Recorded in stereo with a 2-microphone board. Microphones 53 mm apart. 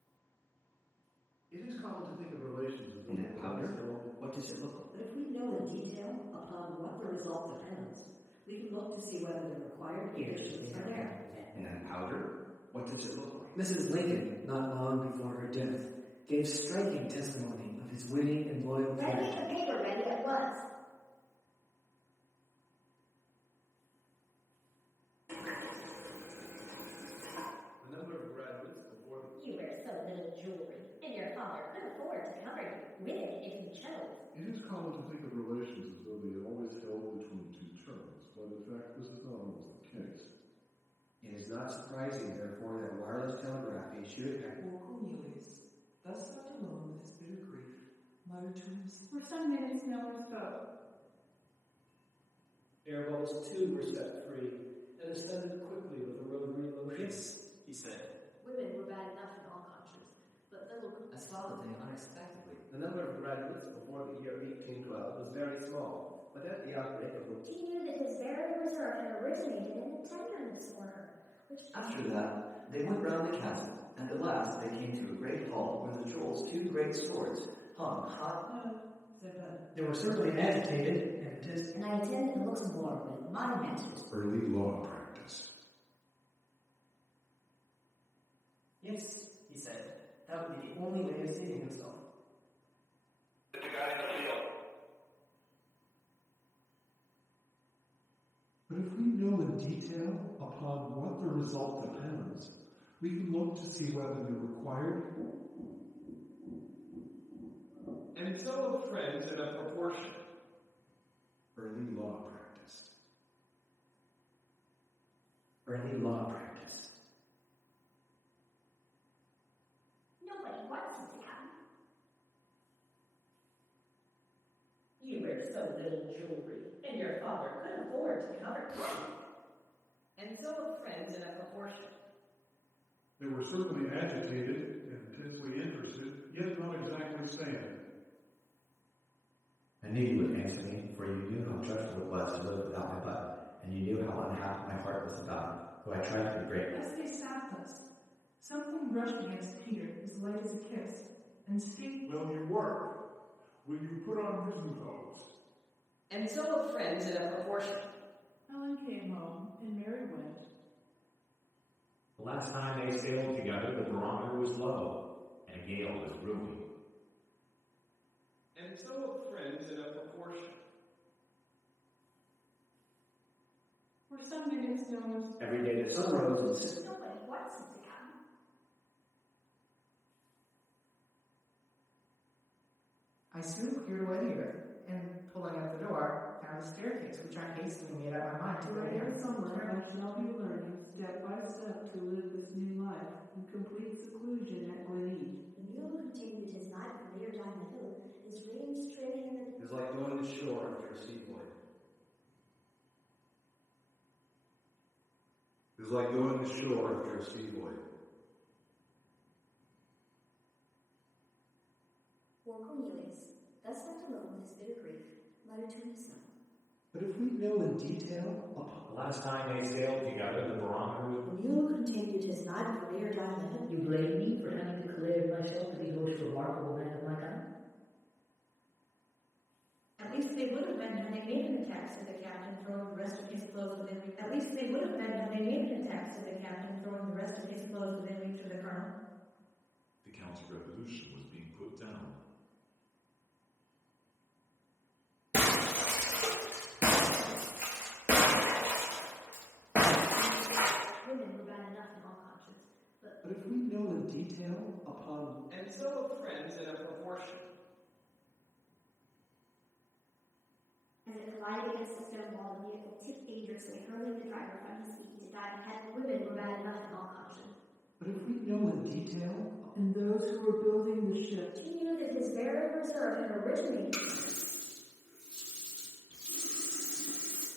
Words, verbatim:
It is common to think of relations as being how what does it look like? But if we know the detail upon what the result depends, we can look to see whether the required conditions are there. And an outer, what does it look like? Missus Lincoln, not long before her death, gave striking testimony of his winning and loyal character. Let's get the paper ready at once. The number of graduates before you wear so little jewelry, and your father could afford to cover you with it if he chose. It is common to think of relations as though they always held between two terms, but in fact this is not always the case. It is not surprising, therefore, that wireless telegraphy should have... Poor Cornelius, thus left alone with his bitter grief, muttered to himself. For some minutes no one spoke. Air bubbles too were set free, and ascended quickly with a rotary motion. Yes, he said. Women were bad enough in all countries, but little... I saw the thing unexpectedly. The number of graduates before the year eighteen twelve was very small, but at the outbreak of which... He knew that his very reserve had originated in a tenderness for her. After that, they went round the castle, and at last they came to a great hall where the troll's two great swords hung high. They were certainly agitated, and it is... And I attended the Luxembourg with my masters. Early law practice. Yes, he said. That would be the only way of saving himself. It's the guy in the field. But if we know in detail upon what the result depends, we can look to see whether the required... And so of friends in a proportion. Early law practice. Early law practice. Nobody wants us to come. You wear so little jewelry, and your father couldn't afford to cover you. And so of friends in a proportion. They were certainly agitated and intensely interested, yet not exactly saying. I knew you would answer me, for you knew how dreadful it was to live without my button, and you knew how unhappy my heart was about it, though I tried to be great. As they sat thus, something brushed against Peter as light as a kiss, and Steve... Well, you were. Will you put on mistletoe? And so of friends in a proportion. Helen came home, and Mary went. The last time they sailed together, the barometer was low, and a gale was brewing. And so of friends in a proportion. For some minutes, no one... Every day the sun rose and... Nobody wants us to come. I soon cleared away the earth, and pulling out the door, found a staircase, which I hastily made up my mind to go down. Somewhere I shall be learning, step by step, to live this new life in complete seclusion at Gleneid. The mule continued his night career down the hill, his reins trailing in the... It was like going ashore after a sea voyage. It was like going ashore after a sea voyage. Poor Cornelius, thus left alone with his bitter grief, muttered to himself. But if we know in detail... The last time they sailed together, the barometer... The mule continued his night career down the hill. You blame me for having declared myself to be the most remarkable man of my time? At least they would have been when they made an attack, said the captain, throwing the rest of his clothes within reach. At least they would have been when they made an attack, said the captain, throwing the rest of his clothes within reach of the colonel. The counter-revolution was being put down. Women were bad enough in all countries, but... But if we know in detail upon... And so of friends in a proportion. As it collided against the stone wall, the vehicle tipped dangerously, hurling the driver from his feet to die. And women were bad enough in all countries. But if we know in detail, and those who were building the ship... He knew that his very reserve had originated...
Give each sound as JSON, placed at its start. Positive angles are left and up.
{"t": 1.5, "sound": "a man speaking", "side_deg": -25, "distance_m": 1.3}
{"t": 3.1, "sound": "a man speaking", "side_deg": 20, "distance_m": 1.1}
{"t": 4.9, "sound": "a man speaking", "side_deg": -40, "distance_m": 1.8}
{"t": 10.2, "sound": "a man speaking", "side_deg": 0, "distance_m": 1.1}
{"t": 11.5, "sound": "a man speaking", "side_deg": -40, "distance_m": 1.5}
{"t": 13.6, "sound": "a man speaking", "side_deg": 0, "distance_m": 1.2}
{"t": 19.0, "sound": "a woman speaking", "side_deg": -25, "distance_m": 1.3}
{"t": 25.3, "sound": "a running tap", "side_deg": -45, "distance_m": 1.8}
{"t": 27.8, "sound": "a man speaking", "side_deg": -25, "distance_m": 1.5}
{"t": 29.4, "sound": "a woman speaking", "side_deg": -20, "distance_m": 1.1}
{"t": 34.3, "sound": "a man speaking", "side_deg": 20, "distance_m": 1.2}
{"t": 41.2, "sound": "a man speaking", "side_deg": 15, "distance_m": 1.1}
{"t": 44.6, "sound": "a woman speaking", "side_deg": -10, "distance_m": 1.1}
{"t": 49.1, "sound": "a woman speaking", "side_deg": -35, "distance_m": 1.4}
{"t": 52.9, "sound": "a man speaking", "side_deg": -5, "distance_m": 1.5}
{"t": 57.0, "sound": "a man speaking", "side_deg": 0, "distance_m": 1.0}
{"t": 58.4, "sound": "a woman speaking", "side_deg": 5, "distance_m": 1.7}
{"t": 61.1, "sound": "a man speaking", "side_deg": 5, "distance_m": 1.3}
{"t": 62.7, "sound": "a man speaking", "side_deg": -45, "distance_m": 1.9}
{"t": 67.4, "sound": "a woman speaking", "side_deg": -25, "distance_m": 1.2}
{"t": 71.7, "sound": "a man speaking", "side_deg": -20, "distance_m": 1.6}
{"t": 78.4, "sound": "a woman speaking", "side_deg": -20, "distance_m": 1.2}
{"t": 79.8, "sound": "a man speaking", "side_deg": 0, "distance_m": 1.9}
{"t": 81.7, "sound": "a woman speaking", "side_deg": 5, "distance_m": 1.2}
{"t": 84.1, "sound": "a man speaking", "side_deg": 10, "distance_m": 1.1}
{"t": 88.8, "sound": "a man speaking", "side_deg": -15, "distance_m": 1.8}
{"t": 93.5, "sound": "a man speaking", "side_deg": -5, "distance_m": 1.2}
{"t": 98.7, "sound": "a man speaking", "side_deg": 20, "distance_m": 1.7}
{"t": 105.2, "sound": "tapping", "side_deg": -35, "distance_m": 1.5}
{"t": 108.2, "sound": "a man speaking", "side_deg": 20, "distance_m": 1.2}
{"t": 111.6, "sound": "a man speaking", "side_deg": 10, "distance_m": 1.2}
{"t": 115.7, "sound": "a man speaking", "side_deg": -30, "distance_m": 1.6}
{"t": 120.2, "sound": "a woman speaking", "side_deg": -20, "distance_m": 1.1}
{"t": 125.0, "sound": "a woman speaking", "side_deg": -25, "distance_m": 1.8}
{"t": 128.7, "sound": "a zipper", "side_deg": -5, "distance_m": 1.0}
{"t": 130.2, "sound": "a man speaking", "side_deg": -35, "distance_m": 1.2}
{"t": 133.2, "sound": "a man speaking", "side_deg": -35, "distance_m": 2.0}
{"t": 139.8, "sound": "a man speaking", "side_deg": 25, "distance_m": 1.3}
{"t": 146.7, "sound": "a woman speaking", "side_deg": 10, "distance_m": 1.7}
{"t": 152.1, "sound": "a woman speaking", "side_deg": -35, "distance_m": 1.4}
{"t": 156.1, "sound": "a man speaking", "side_deg": 10, "distance_m": 1.2}
{"t": 158.5, "sound": "a woman speaking", "side_deg": -45, "distance_m": 1.5}
{"t": 162.2, "sound": "a man speaking", "side_deg": 25, "distance_m": 1.1}
{"t": 168.6, "sound": "a man speaking", "side_deg": -15, "distance_m": 1.5}
{"t": 174.1, "sound": "a woman speaking", "side_deg": -20, "distance_m": 1.2}
{"t": 175.4, "sound": "a man speaking", "side_deg": -30, "distance_m": 1.4}
{"t": 176.8, "sound": "a woman speaking", "side_deg": 10, "distance_m": 1.7}
{"t": 183.3, "sound": "a man speaking", "side_deg": -10, "distance_m": 1.0}
{"t": 188.6, "sound": "a woman speaking", "side_deg": 35, "distance_m": 1.2}
{"t": 195.6, "sound": "a woman speaking", "side_deg": -35, "distance_m": 1.8}
{"t": 199.6, "sound": "a man speaking", "side_deg": 5, "distance_m": 1.3}
{"t": 205.8, "sound": "a man speaking", "side_deg": 5, "distance_m": 1.4}
{"t": 212.4, "sound": "a woman speaking", "side_deg": -10, "distance_m": 1.5}
{"t": 216.9, "sound": "a man speaking", "side_deg": -5, "distance_m": 1.6}
{"t": 218.9, "sound": "a man speaking", "side_deg": -45, "distance_m": 1.8}
{"t": 221.2, "sound": "a woman speaking", "side_deg": 0, "distance_m": 1.4}
{"t": 223.7, "sound": "a man speaking", "side_deg": -30, "distance_m": 1.5}
{"t": 230.0, "sound": "a woman speaking", "side_deg": 0, "distance_m": 1.5}
{"t": 234.2, "sound": "a woman speaking", "side_deg": 15, "distance_m": 1.2}
{"t": 240.0, "sound": "a man speaking", "side_deg": 5, "distance_m": 1.2}
{"t": 245.3, "sound": "breaking glass", "side_deg": -40, "distance_m": 0.8}
{"t": 251.0, "sound": "a woman speaking", "side_deg": 25, "distance_m": 1.2}
{"t": 253.2, "sound": "a man speaking", "side_deg": 10, "distance_m": 1.0}
{"t": 255.5, "sound": "a man speaking", "side_deg": -20, "distance_m": 1.9}
{"t": 261.1, "sound": "a woman speaking", "side_deg": -35, "distance_m": 1.4}
{"t": 265.9, "sound": "a woman speaking", "side_deg": -25, "distance_m": 1.8}
{"t": 268.0, "sound": "a man speaking", "side_deg": -20, "distance_m": 1.1}
{"t": 269.8, "sound": "a woman speaking", "side_deg": 25, "distance_m": 1.2}
{"t": 271.6, "sound": "a woman speaking", "side_deg": -10, "distance_m": 1.7}
{"t": 273.9, "sound": "a running tap", "side_deg": -15, "distance_m": 0.7}